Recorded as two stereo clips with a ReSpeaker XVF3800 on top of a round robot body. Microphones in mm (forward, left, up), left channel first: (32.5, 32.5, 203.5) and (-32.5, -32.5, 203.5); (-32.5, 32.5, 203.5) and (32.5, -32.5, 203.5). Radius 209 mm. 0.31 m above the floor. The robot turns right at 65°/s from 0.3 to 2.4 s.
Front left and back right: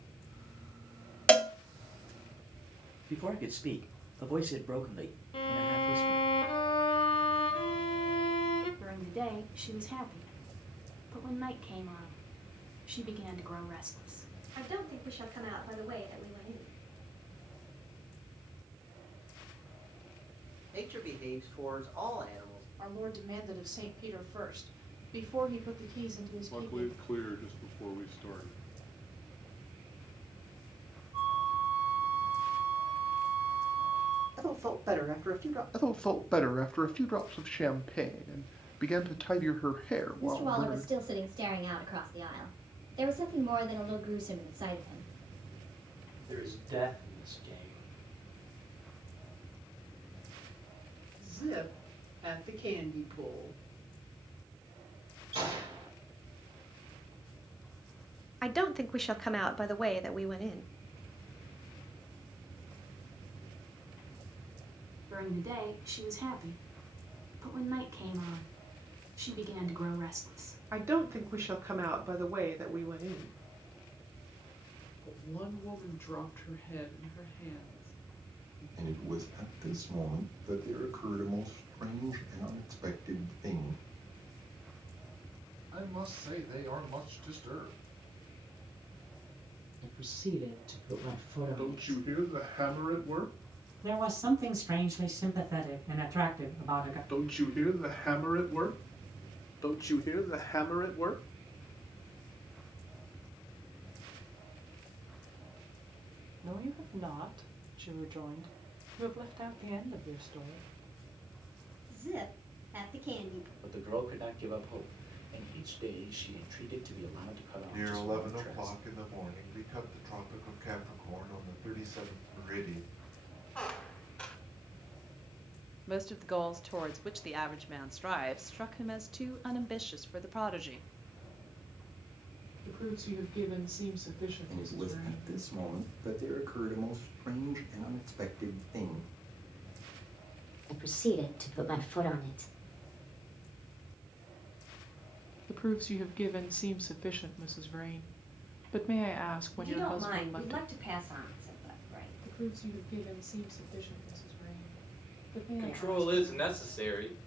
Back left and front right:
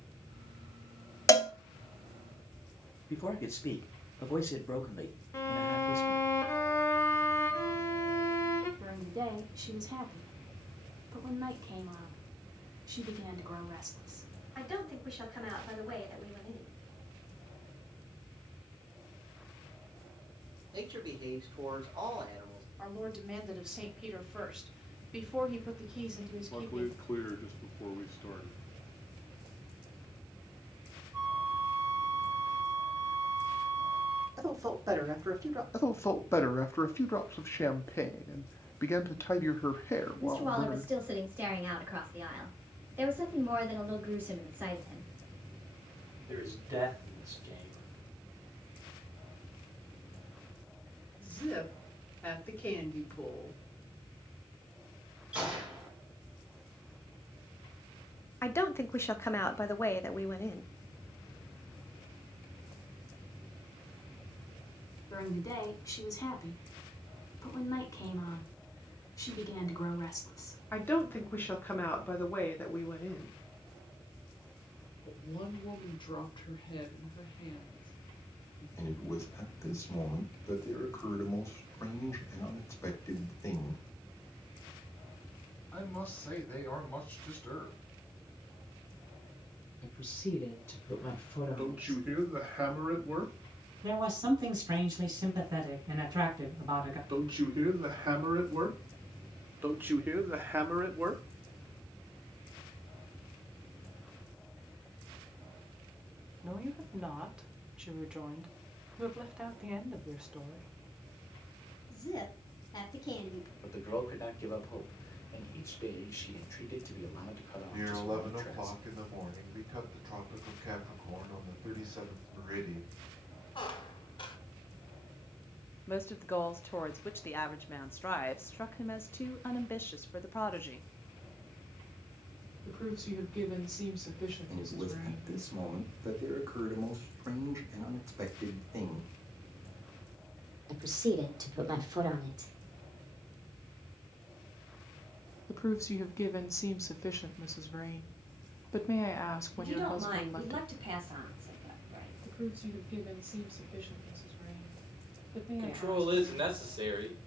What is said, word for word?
Before I could speak, a voice said brokenly, in a half-whisper. During the day, she was happy. But when night came on, she began to grow restless. I don't think we shall come out by the way that we went in. Nature behaves towards all animals. Our Lord demanded of Saint Peter first, before he put the keys into his keeping. Luckily it's clear just before we started. Ethel felt better after a few drops. Ethel felt better after a few drops of champagne and began to tidy her hair. Mister While Waller was still sitting staring out across the aisle. There was something more than a little gruesome in the sight of him. There is death in this game. Zip at the candy pool. I don't think we shall come out by the way that we went in. During the day, she was happy. But when night came on, she began to grow restless. I don't think we shall come out by the way that we went in. But one woman dropped her head in her hands. And it was at this moment that there occurred a most strange and unexpected thing. I must say they are much disturbed. I proceeded to put my foot on. Don't you hear the hammer at work? There was something strangely sympathetic and attractive about it. Don't you hear the hammer at work? Don't you hear the hammer at work? No, you have not, she rejoined. You have left out the end of your story. Zip at the candy. But the girl could not give up hope, and each day she entreated to be allowed to cut off. Near eleven o'clock in the morning, we cut the Tropic of Capricorn on the thirty-seventh meridian. Most of the goals towards which the average man strives struck him as too unambitious for the prodigy. The proofs you have given seem sufficient. And it was at this moment that there occurred a most strange and unexpected thing. I proceeded to put my foot on it. The proofs you have given seem sufficient, Missus Vrain. But may I ask when you your husband mind. left? We'd like to pass on, said Vrain. The proofs you have given seem sufficient, Missus Vrain. But may Control I ask is necessary,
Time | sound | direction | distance
1.3 | a cowbell | 115° left | 0.8 m
3.1 | a man speaking | 170° left | 1.1 m
5.3 | a violin | 70° left | 0.6 m
8.8 | a woman speaking | 65° right | 1.7 m
14.6 | a woman speaking | 130° right | 3.5 m
20.7 | a man speaking | 75° right | 2 m
22.8 | a woman speaking | 125° right | 1.8 m
26.5 | a man speaking | 100° left | 1.1 m
31.1 | a flute | 110° right | 3 m
34.4 | a man speaking | 85° right | 1.4 m
35.7 | a man speaking | 115° left | 1.0 m
40.2 | a woman speaking | 110° right | 3 m
46.3 | a man speaking | 100° right | 4 m
51.2 | a woman speaking | 155° right | 3.5 m
55.3 | a gunshot | 125° right | 3.5 m
58.4 | a woman speaking | 130° left | 0.9 m
65.1 | a woman speaking | straight behind | 2.5 m
70.7 | a woman speaking | 175° right | 1.2 m
75.0 | a woman speaking | 110° left | 1.8 m
78.8 | a man speaking | 170° right | 2.5 m
85.7 | a man speaking | 150° right | 3.5 m
89.8 | a woman speaking | 160° right | 3 m
91.6 | a man speaking | 120° right | 3 m
93.8 | a man speaking | 85° right | 3.5 m
97.1 | a man speaking | 35° right | 2 m
99.6 | a man speaking | 15° left | 1.1 m
106.4 | a woman speaking | 125° right | 1.4 m
111.9 | a woman speaking | 165° left | 2 m
113.6 | a man speaking | 170° right | 2.5 m
117.7 | a man speaking | 85° right | 3 m
123.5 | a squeak | 120° left | 1.0 m
125.9 | a woman speaking | 145° left | 0.8 m
132.7 | a woman speaking | 140° right | 2.5 m
134.5 | a man speaking | 95° right | 2 m
140.7 | a woman speaking | 25° right | 1.6 m
145.5 | a woman speaking | 110° left | 0.9 m
149.6 | a woman speaking | 65° right | 2.5 m
152.2 | a woman speaking | 10° left | 1.5 m
155.6 | a man speaking | 25° right | 1.9 m